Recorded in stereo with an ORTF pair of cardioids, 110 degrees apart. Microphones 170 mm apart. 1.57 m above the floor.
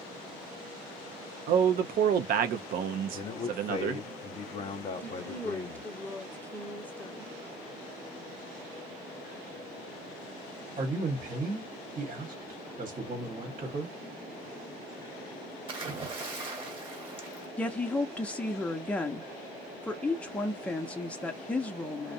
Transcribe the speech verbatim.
Oh, the poor old bag of bones, and it said another. And be drowned out by the brain. Are you in pain? He asked, as the woman went to her. Yet he hoped to see her again, for each one fancies that his romance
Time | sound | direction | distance
1.5 | a man speaking | 60° right | 0.6 m
3.1 | a man speaking | 40° left | 0.9 m
5.0 | a woman speaking | 10° left | 0.9 m
10.8 | a man speaking | 45° right | 1.2 m
15.7 | a splash | 30° right | 1.3 m
17.6 | a woman speaking | 5° left | 0.6 m